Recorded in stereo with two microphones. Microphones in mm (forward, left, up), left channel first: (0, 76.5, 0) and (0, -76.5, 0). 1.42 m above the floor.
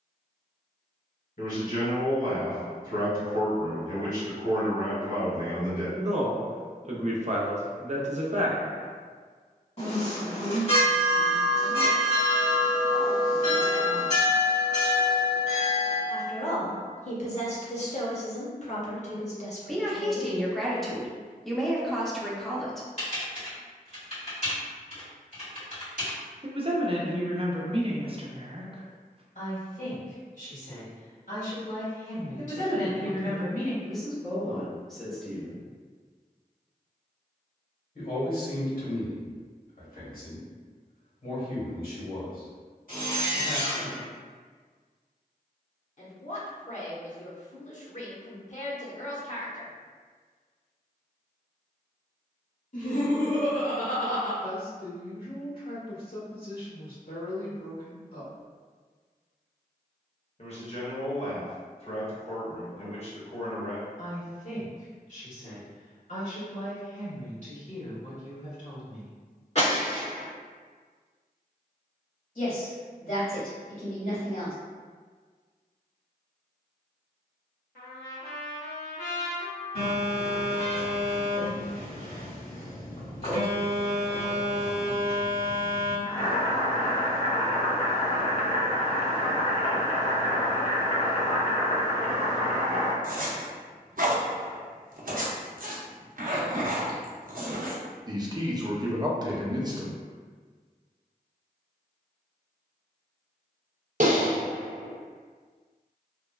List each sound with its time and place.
1.4 s a man speaking: 65° left (ahead or behind), 1.9 m
6.0 s a man speaking: 50° right (ahead or behind), 0.5 m
9.8 s a chime: 45° left (ahead or behind), 1.7 m
16.1 s a woman speaking: 50° left (ahead or behind), 0.8 m
19.7 s a woman speaking: centre (ahead or behind), 0.6 m
23.0 s typing on a keyboard: 50° left (ahead or behind), 1.8 m
26.4 s a woman speaking: 40° right (ahead or behind), 0.5 m
29.4 s a woman speaking: 65° left (ahead or behind), 1.8 m
32.4 s a woman speaking: 65° left (ahead or behind), 1.9 m
33.8 s a man speaking: centre (ahead or behind), 0.9 m
38.0 s a man speaking: 70° left (ahead or behind), 1.6 m
42.9 s a zipper: 65° left (ahead or behind), 1.7 m
46.0 s a woman speaking: 50° left (ahead or behind), 0.8 m
52.7 s laughter: 60° left (ahead or behind), 1.0 m
54.4 s a woman speaking: 85° left, 1.5 m
60.4 s a man speaking: 45° left (ahead or behind), 1.0 m
64.0 s a woman speaking: 60° left (ahead or behind), 1.8 m
69.5 s breaking glass: 45° left (ahead or behind), 1.9 m
72.3 s a woman speaking: 70° left (ahead or behind), 1.8 m
77.8 s a trumpet: 80° left, 0.9 m
79.8 s a phone buzzing: 75° left (ahead or behind), 1.8 m
86.1 s boiling: 35° left (ahead or behind), 0.6 m
93.0 s a zipper: 65° right (ahead or behind), 0.5 m
98.1 s a man speaking: 25° right (ahead or behind), 0.6 m
104.0 s typing on a keyboard: 55° right (ahead or behind), 0.6 m